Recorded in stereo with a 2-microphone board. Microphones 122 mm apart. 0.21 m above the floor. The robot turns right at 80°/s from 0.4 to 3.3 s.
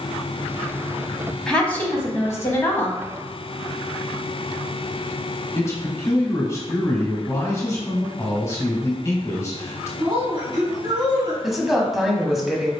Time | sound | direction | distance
1.5 | a woman speaking | 5° left (ahead or behind) | 1.0 m
5.5 | a man speaking | 25° left (ahead or behind) | 1.0 m
10.0 | a woman speaking | 40° right (ahead or behind) | 1.4 m
11.4 | a woman speaking | centre (ahead or behind) | 1.1 m